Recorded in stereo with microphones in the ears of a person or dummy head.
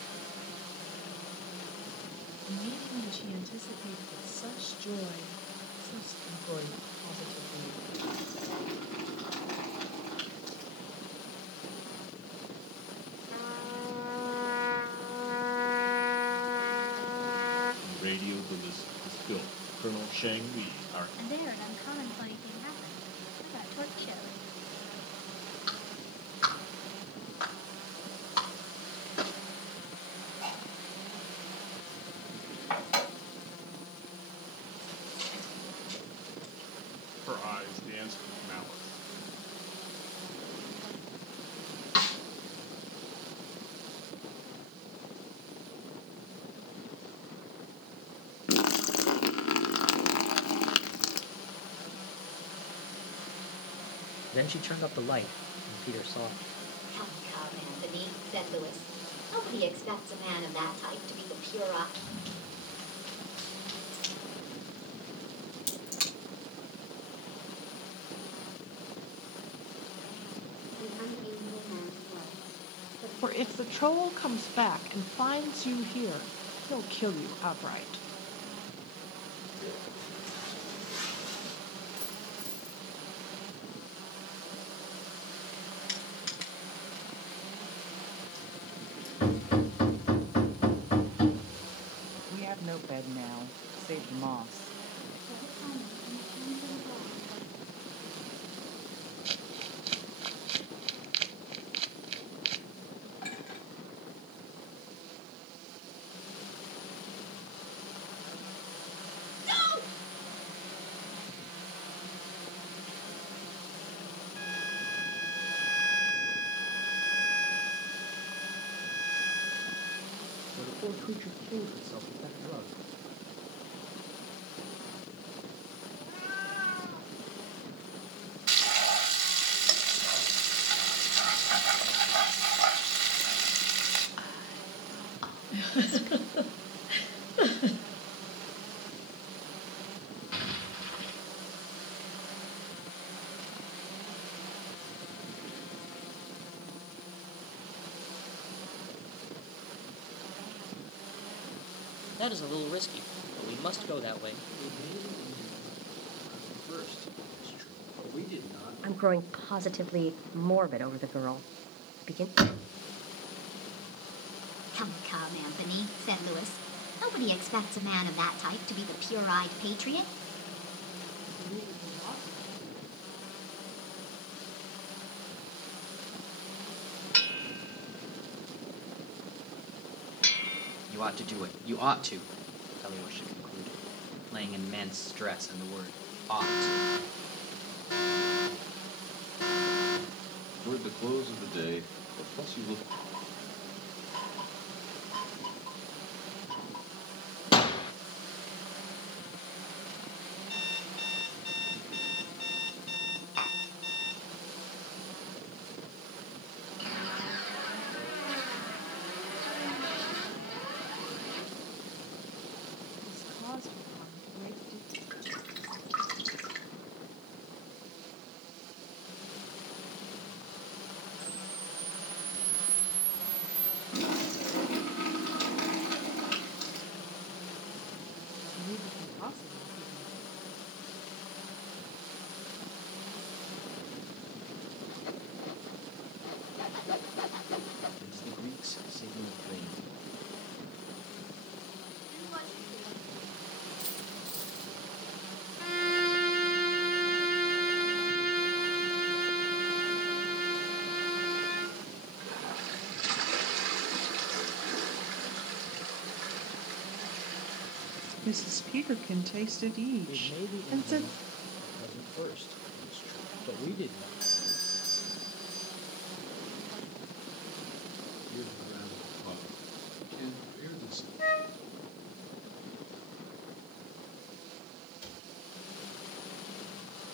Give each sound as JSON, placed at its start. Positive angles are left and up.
{"t": 2.5, "sound": "a woman speaking", "side_deg": 30, "distance_m": 1.7}
{"t": 6.2, "sound": "a woman speaking", "side_deg": 45, "distance_m": 2.5}
{"t": 7.9, "sound": "a splash", "side_deg": 40, "distance_m": 4.5}
{"t": 13.3, "sound": "a trumpet", "side_deg": 65, "distance_m": 1.2}
{"t": 17.8, "sound": "a man speaking", "side_deg": 30, "distance_m": 1.2}
{"t": 21.2, "sound": "a woman speaking", "side_deg": 60, "distance_m": 1.1}
{"t": 25.7, "sound": "a clap", "side_deg": 65, "distance_m": 2.5}
{"t": 30.4, "sound": "cutlery clinking", "side_deg": 50, "distance_m": 7.5}
{"t": 34.8, "sound": "a rattle", "side_deg": 35, "distance_m": 6.5}
{"t": 37.3, "sound": "a man speaking", "side_deg": -5, "distance_m": 0.9}
{"t": 42.0, "sound": "a snare drum", "side_deg": 75, "distance_m": 1.3}
{"t": 48.5, "sound": "a splash", "side_deg": 80, "distance_m": 0.5}
{"t": 54.3, "sound": "a man speaking", "side_deg": 65, "distance_m": 0.8}
{"t": 56.9, "sound": "a woman speaking", "side_deg": 60, "distance_m": 7.0}
{"t": 61.9, "sound": "running footsteps", "side_deg": 40, "distance_m": 3.5}
{"t": 63.9, "sound": "a crack", "side_deg": 55, "distance_m": 3.0}
{"t": 70.8, "sound": "a woman speaking", "side_deg": 55, "distance_m": 3.5}
{"t": 73.2, "sound": "a woman speaking", "side_deg": 40, "distance_m": 0.6}
{"t": 79.6, "sound": "footsteps", "side_deg": 30, "distance_m": 4.5}
{"t": 82.0, "sound": "a dropped coin", "side_deg": 65, "distance_m": 5.0}
{"t": 85.9, "sound": "crushing", "side_deg": 70, "distance_m": 3.5}
{"t": 89.2, "sound": "hammering", "side_deg": 35, "distance_m": 2.5}
{"t": 92.3, "sound": "a woman speaking", "side_deg": -25, "distance_m": 0.7}
{"t": 95.3, "sound": "a woman speaking", "side_deg": 20, "distance_m": 3.0}
{"t": 99.2, "sound": "crumpling", "side_deg": -40, "distance_m": 0.7}
{"t": 103.2, "sound": "a clink", "side_deg": 55, "distance_m": 3.0}
{"t": 109.5, "sound": "a shout", "side_deg": 70, "distance_m": 5.5}
{"t": 114.4, "sound": "a violin", "side_deg": 20, "distance_m": 0.8}
{"t": 120.6, "sound": "a man speaking", "side_deg": -15, "distance_m": 0.8}
{"t": 126.0, "sound": "a cat meowing", "side_deg": 50, "distance_m": 1.6}
{"t": 128.5, "sound": "frying", "side_deg": -55, "distance_m": 1.4}
{"t": 134.2, "sound": "whispering", "side_deg": 70, "distance_m": 1.0}
{"t": 135.5, "sound": "a giggle", "side_deg": 50, "distance_m": 1.0}
{"t": 140.3, "sound": "an explosion", "side_deg": 85, "distance_m": 2.0}
{"t": 152.2, "sound": "a man speaking", "side_deg": 30, "distance_m": 0.7}
{"t": 154.6, "sound": "a man speaking", "side_deg": 90, "distance_m": 4.0}
{"t": 158.8, "sound": "a woman speaking", "side_deg": -45, "distance_m": 0.5}
{"t": 162.4, "sound": "a door slam", "side_deg": -65, "distance_m": 1.6}
{"t": 164.7, "sound": "a woman speaking", "side_deg": 75, "distance_m": 1.3}
{"t": 171.3, "sound": "a woman speaking", "side_deg": 60, "distance_m": 4.5}
{"t": 177.1, "sound": "a bell", "side_deg": 10, "distance_m": 0.9}
{"t": 180.9, "sound": "a man speaking", "side_deg": 5, "distance_m": 1.2}
{"t": 186.4, "sound": "an alarm", "side_deg": 75, "distance_m": 2.5}
{"t": 190.6, "sound": "a man speaking", "side_deg": 40, "distance_m": 1.9}
{"t": 192.9, "sound": "knocking", "side_deg": 60, "distance_m": 9.0}
{"t": 197.5, "sound": "a gunshot", "side_deg": 30, "distance_m": 0.5}
{"t": 200.5, "sound": "an alarm clock", "side_deg": 45, "distance_m": 1.3}
{"t": 203.4, "sound": "tapping", "side_deg": 45, "distance_m": 0.8}
{"t": 206.8, "sound": "a zipper", "side_deg": 40, "distance_m": 8.5}
{"t": 213.1, "sound": "a woman speaking", "side_deg": 25, "distance_m": 1.8}
{"t": 214.9, "sound": "dripping", "side_deg": 15, "distance_m": 2.5}
{"t": 221.2, "sound": "a camera shutter", "side_deg": -60, "distance_m": 0.6}
{"t": 223.9, "sound": "a splash", "side_deg": 60, "distance_m": 6.5}
{"t": 228.4, "sound": "a woman speaking", "side_deg": 15, "distance_m": 0.9}
{"t": 234.8, "sound": "sawing", "side_deg": 75, "distance_m": 0.7}
{"t": 238.0, "sound": "a man speaking", "side_deg": 80, "distance_m": 1.9}
{"t": 242.0, "sound": "a woman speaking", "side_deg": 75, "distance_m": 5.0}
{"t": 243.8, "sound": "a dropped coin", "side_deg": 45, "distance_m": 5.0}
{"t": 245.6, "sound": "a violin", "side_deg": 75, "distance_m": 3.0}
{"t": 252.2, "sound": "a toilet flushing", "side_deg": -75, "distance_m": 0.5}
{"t": 258.2, "sound": "a woman speaking", "side_deg": -40, "distance_m": 0.6}
{"t": 260.1, "sound": "a man speaking", "side_deg": 35, "distance_m": 0.6}
{"t": 264.2, "sound": "a doorbell", "side_deg": 70, "distance_m": 1.6}
{"t": 268.3, "sound": "a man speaking", "side_deg": 65, "distance_m": 3.0}
{"t": 271.2, "sound": "a flute", "side_deg": 45, "distance_m": 0.6}
{"t": 275.0, "sound": "a cupboard door", "side_deg": 50, "distance_m": 6.0}